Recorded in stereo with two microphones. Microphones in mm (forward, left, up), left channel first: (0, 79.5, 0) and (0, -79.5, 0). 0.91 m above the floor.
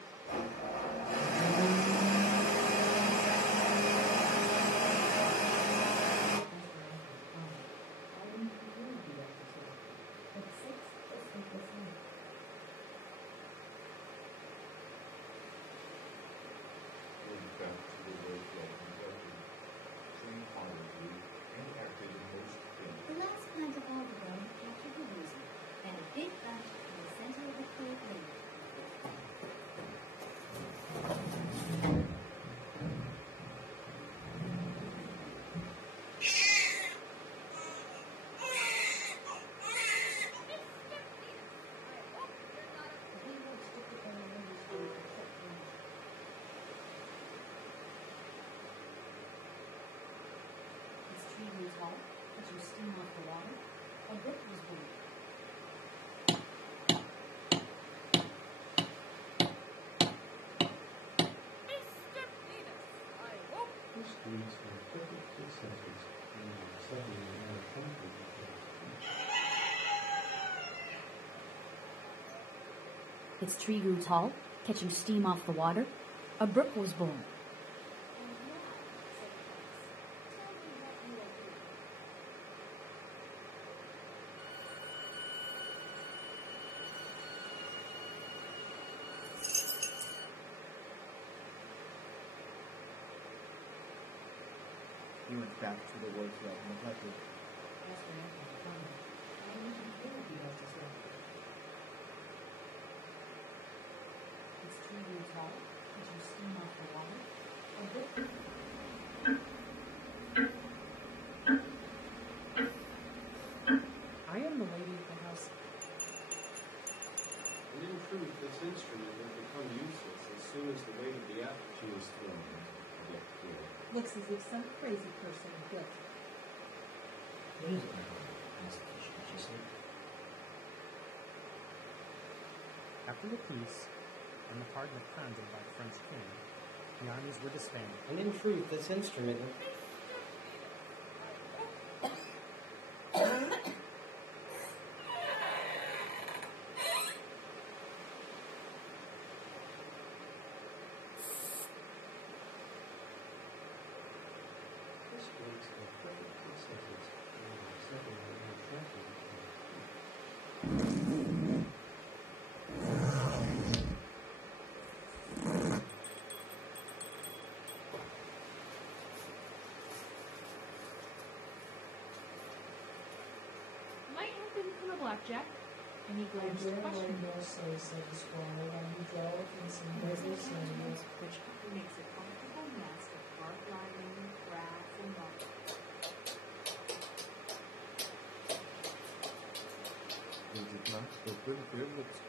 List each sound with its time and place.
0.3 s a blender: 65° left (ahead or behind), 3 m
6.5 s a woman speaking: 75° left (ahead or behind), 3.5 m
10.3 s a woman speaking: 45° left (ahead or behind), 4 m
17.2 s a man speaking: 75° left (ahead or behind), 3.5 m
23.1 s a woman speaking: 80° left, 7 m
28.6 s running footsteps: 40° left (ahead or behind), 3.5 m; by 31.9 s 45° left (ahead or behind), 1.6 m
30.9 s a sliding door: 85° left, 7 m
36.2 s a baby crying: 75° left (ahead or behind), 6 m
40.5 s a woman speaking: 5° left (ahead or behind), 0.9 m
43.1 s a woman speaking: 65° left (ahead or behind), 5.5 m
44.7 s a piano: 10° right (ahead or behind), 1.0 m
51.1 s a woman speaking: 80° left, 5.5 m
56.3 s hammering: 35° right (ahead or behind), 0.7 m
61.7 s a woman speaking: centre (ahead or behind), 0.5 m
63.9 s a man speaking: 70° left (ahead or behind), 6 m
69.0 s a bird: 55° left (ahead or behind), 5 m
73.4 s a woman speaking: 10° right (ahead or behind), 0.6 m
78.2 s a woman speaking: 60° left (ahead or behind), 1.8 m
84.3 s a violin: 65° left (ahead or behind), 3.5 m
89.3 s a dropped coin: 40° right (ahead or behind), 0.7 m
95.3 s a man speaking: 15° right (ahead or behind), 0.7 m
97.8 s a woman speaking: 65° left (ahead or behind), 2.5 m
104.6 s a woman speaking: 60° left (ahead or behind), 3.5 m
108.2 s ticking: 35° left (ahead or behind), 3 m
114.3 s a woman speaking: 5° left (ahead or behind), 0.9 m
115.8 s a bell: 10° right (ahead or behind), 0.7 m
117.7 s a man speaking: 10° right (ahead or behind), 2 m
121.7 s a man speaking: 55° left (ahead or behind), 2.5 m
123.9 s a woman speaking: 50° right (ahead or behind), 1.1 m
127.6 s a man speaking: 75° left (ahead or behind), 4.5 m
133.1 s a man speaking: 15° right (ahead or behind), 0.5 m
138.1 s a man speaking: 50° right (ahead or behind), 1.0 m
139.6 s a woman speaking: 70° left (ahead or behind), 2.5 m
142.0 s a cough: 30° left (ahead or behind), 0.9 m
144.5 s a squeak: 75° left (ahead or behind), 1.6 m
151.2 s a hiss: 30° left (ahead or behind), 0.7 m
155.1 s a man speaking: 75° left (ahead or behind), 2.5 m
160.6 s a zipper: 15° right (ahead or behind), 0.7 m
165.9 s a bell: 70° right (ahead or behind), 0.9 m
167.9 s tearing paper: 40° left (ahead or behind), 2.5 m
174.1 s a woman speaking: 5° left (ahead or behind), 0.9 m
176.4 s a woman speaking: 80° left, 4.5 m
179.9 s a woman speaking: 60° left (ahead or behind), 1.7 m
181.6 s a woman speaking: 10° right (ahead or behind), 2 m
185.4 s footsteps: 80° left, 5.5 m; by 191.4 s 55° left (ahead or behind), 5 m
190.5 s a man speaking: 20° right (ahead or behind), 0.6 m